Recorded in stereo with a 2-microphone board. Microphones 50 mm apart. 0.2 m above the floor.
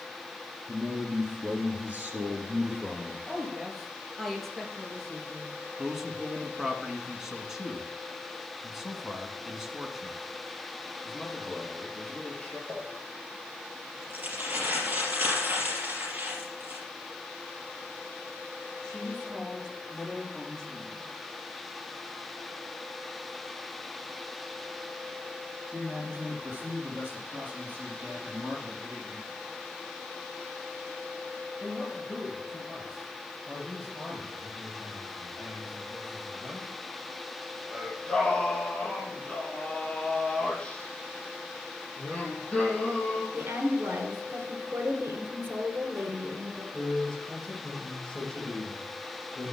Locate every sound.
0.7 s a man speaking: 55° right (ahead or behind), 2.5 m; by 3.1 s 25° right (ahead or behind), 4 m
3.2 s a woman speaking: centre (ahead or behind), 3 m
5.8 s a man speaking: 10° right (ahead or behind), 1.7 m
11.0 s a man speaking: centre (ahead or behind), 5.5 m
12.7 s crumpling: 40° right (ahead or behind), 4 m
18.8 s a woman speaking: 5° right (ahead or behind), 7.5 m
25.7 s a man speaking: 45° right (ahead or behind), 4.5 m
31.6 s a man speaking: 10° right (ahead or behind), 6 m
37.7 s singing: 15° left (ahead or behind), 6 m
43.3 s a woman speaking: 60° right (ahead or behind), 2.5 m
46.7 s a man speaking: centre (ahead or behind), 8 m